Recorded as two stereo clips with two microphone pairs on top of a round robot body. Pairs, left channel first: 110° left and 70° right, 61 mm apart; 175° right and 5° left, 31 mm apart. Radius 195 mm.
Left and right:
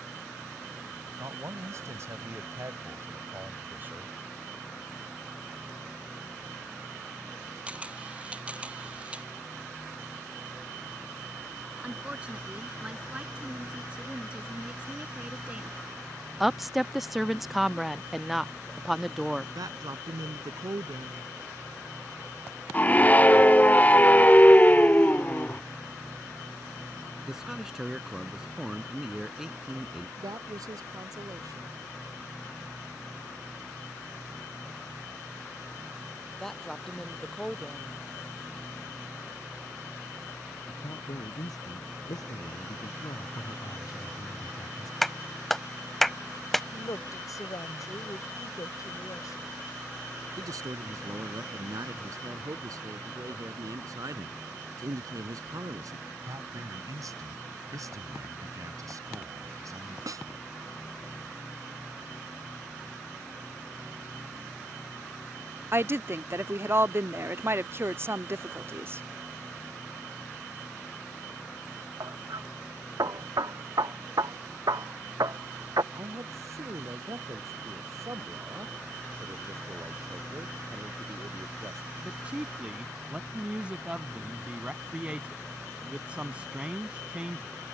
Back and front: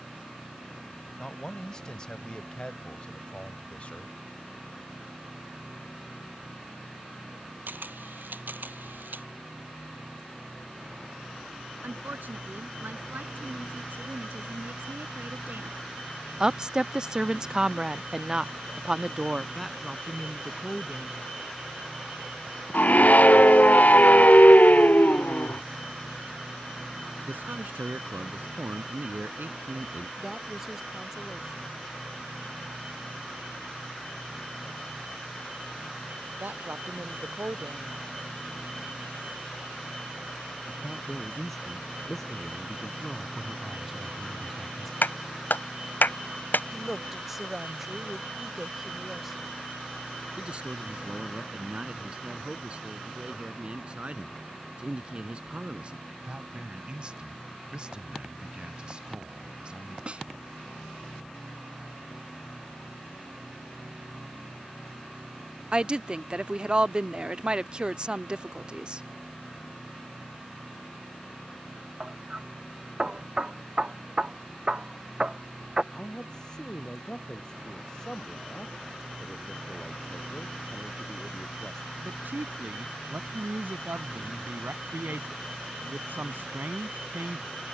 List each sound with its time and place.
1.2 s a man speaking: 105° right; by 4.2 s 130° right
7.7 s a camera shutter: straight ahead
11.8 s a woman speaking: straight ahead
16.4 s a woman speaking: straight ahead
19.6 s a man speaking: 80° right
22.7 s a scream: 170° left
27.3 s a man speaking: 10° left
30.2 s a woman speaking: 70° right
36.4 s a man speaking: 25° left
40.7 s a man speaking: 100° left
43.0 s a man speaking: 95° left
45.0 s a clap: 165° right
46.7 s a woman speaking: 85° left
50.4 s a man speaking: 50° right
56.1 s a man speaking: 55° right
60.1 s a snare drum: 50° right
65.7 s a woman speaking: 45° right
72.0 s hammering: 60° right
75.9 s a man speaking: 105° right
82.0 s a man speaking: straight ahead